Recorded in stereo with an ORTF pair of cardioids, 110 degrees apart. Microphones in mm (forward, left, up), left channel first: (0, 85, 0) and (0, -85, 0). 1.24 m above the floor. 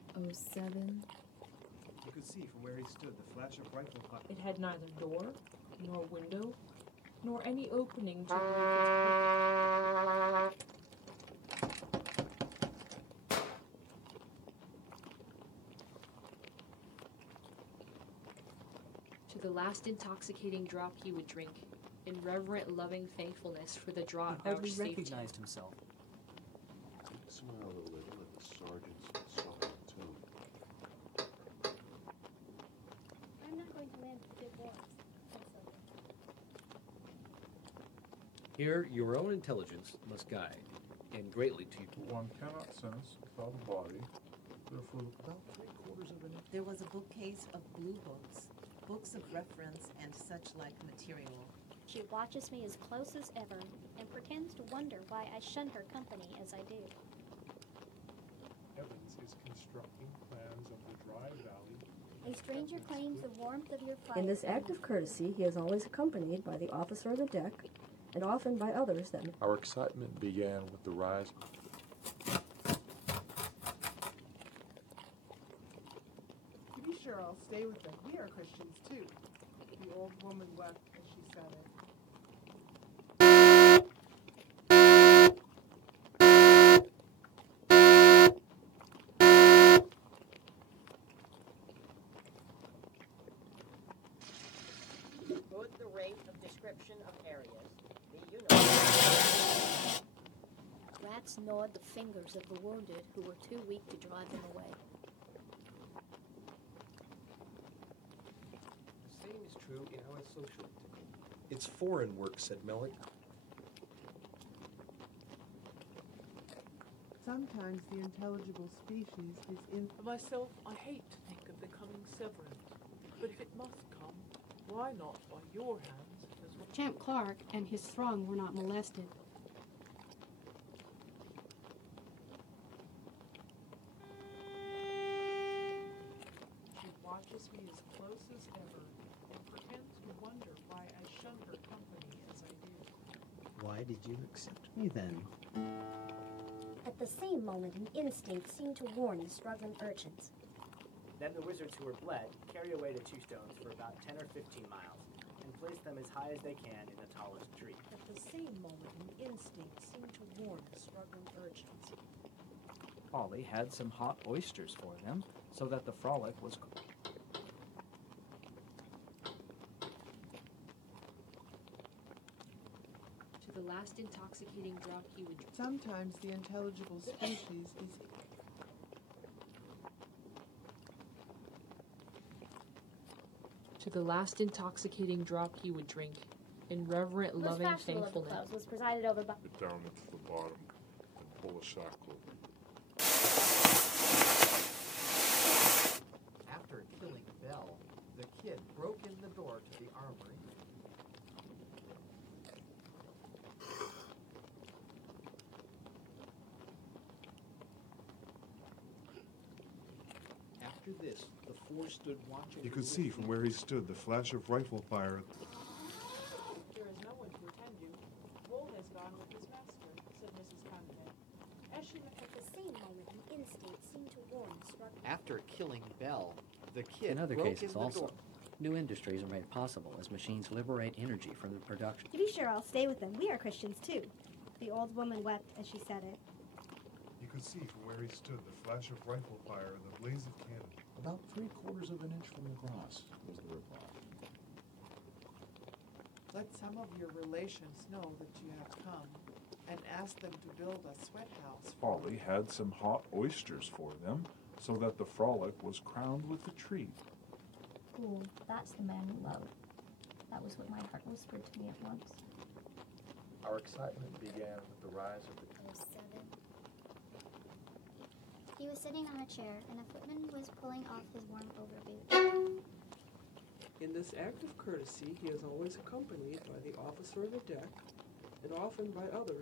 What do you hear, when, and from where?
0.1 s a woman speaking: 70° left, 0.7 m
2.0 s a man speaking: 70° left, 0.9 m
4.3 s a woman speaking: 35° left, 1.2 m
8.3 s a trumpet: 25° right, 0.9 m
10.6 s a rattle: 20° right, 0.6 m
13.3 s an explosion: 65° left, 0.8 m
19.3 s a woman speaking: 70° left, 1.1 m
24.3 s a man speaking: 20° right, 0.7 m
27.1 s a man speaking: 55° left, 1.1 m
29.1 s knocking: 10° right, 1.0 m
33.4 s a woman speaking: 65° left, 1.6 m
38.6 s a man speaking: 65° left, 0.7 m
42.0 s a man speaking: 20° right, 1.1 m
45.2 s a man speaking: 55° right, 0.7 m
46.5 s a woman speaking: 55° right, 0.9 m
51.9 s a woman speaking: 45° right, 0.6 m
58.8 s a man speaking: 55° left, 1.5 m
62.2 s a woman speaking: 25° right, 0.6 m
64.2 s a woman speaking: 15° right, 0.6 m
69.4 s a man speaking: 35° right, 0.5 m
71.4 s tearing paper: 40° left, 0.8 m
76.8 s a woman speaking: 30° left, 1.2 m
83.2 s an alarm: 60° right, 0.7 m
94.2 s a toilet flushing: 70° right, 0.6 m
95.5 s a man speaking: 20° right, 1.0 m
98.5 s sawing: 55° left, 0.6 m
101.0 s a woman speaking: 45° right, 0.6 m
104.3 s a whoosh: 5° left, 1.2 m
109.0 s a man speaking: 5° left, 1.2 m
111.5 s a man speaking: 55° right, 0.8 m
117.2 s a woman speaking: 60° left, 0.7 m
120.0 s a woman speaking: 10° right, 1.2 m
126.7 s a woman speaking: 40° left, 0.8 m
131.2 s whispering: 30° left, 0.8 m
134.0 s a violin: straight ahead, 0.7 m
136.7 s a woman speaking: 70° left, 1.6 m
143.6 s a man speaking: 60° left, 0.5 m
145.5 s a guitar: 60° left, 1.6 m
146.8 s a woman speaking: 5° right, 1.4 m
151.2 s a man speaking: 10° right, 1.0 m
157.9 s a woman speaking: 45° right, 0.8 m
163.1 s a man speaking: 40° left, 0.5 m
166.8 s knocking: 65° left, 1.5 m
173.4 s a woman speaking: 60° left, 1.5 m
175.5 s a woman speaking: 35° left, 0.9 m
177.1 s a sneeze: 35° left, 1.2 m
183.8 s a woman speaking: 25° right, 0.9 m
187.4 s a woman speaking: 35° left, 1.1 m
189.4 s a man speaking: 50° right, 0.7 m
193.0 s a whoosh: straight ahead, 0.7 m
196.5 s a man speaking: 20° right, 1.4 m
203.6 s a cough: 70° left, 1.3 m
210.6 s a man speaking: 50° left, 0.9 m
212.6 s a man speaking: 50° left, 0.6 m
215.3 s a zipper: 30° left, 1.0 m
216.8 s a woman speaking: 65° left, 1.4 m
222.2 s a woman speaking: 55° right, 0.8 m
225.0 s a man speaking: 55° right, 0.7 m
227.1 s a man speaking: 45° right, 0.5 m
232.1 s a woman speaking: 35° left, 0.7 m
237.2 s a man speaking: 65° left, 1.5 m
241.0 s a man speaking: 35° right, 1.0 m
246.3 s a woman speaking: 55° left, 1.0 m
251.8 s a man speaking: 50° left, 0.8 m
258.0 s a woman speaking: 65° left, 1.6 m
263.4 s a man speaking: 10° right, 1.4 m
265.6 s a woman speaking: 65° left, 1.5 m
268.6 s a woman speaking: 20° left, 1.1 m
272.1 s a violin: 25° left, 1.2 m
273.8 s a woman speaking: 55° left, 1.2 m